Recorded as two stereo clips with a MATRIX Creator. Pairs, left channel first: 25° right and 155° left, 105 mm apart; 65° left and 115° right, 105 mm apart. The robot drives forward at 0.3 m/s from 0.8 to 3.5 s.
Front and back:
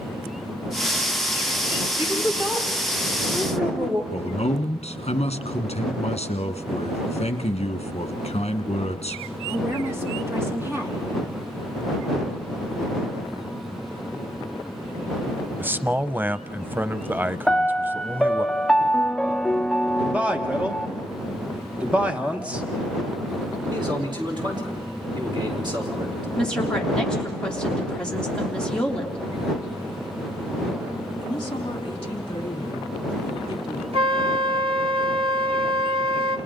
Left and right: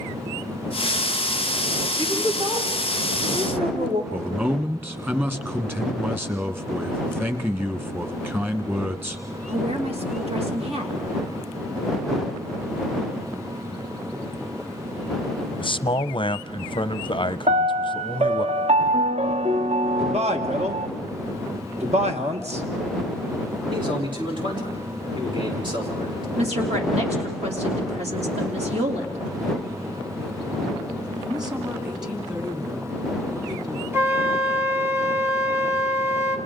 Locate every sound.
2.0 s a woman speaking: 130° right, 5.5 m; by 4.0 s 135° right, 6 m
4.1 s a man speaking: 40° right, 1.3 m
9.5 s a woman speaking: 135° right, 2.5 m
15.6 s a man speaking: 90° left, 0.6 m
17.5 s a piano: 110° right, 0.6 m
20.0 s a man speaking: 125° right, 1.5 m
23.7 s a man speaking: 155° right, 4.5 m
26.4 s a woman speaking: 105° right, 3.5 m
31.2 s a woman speaking: 60° right, 4 m
33.9 s a flute: straight behind, 1.7 m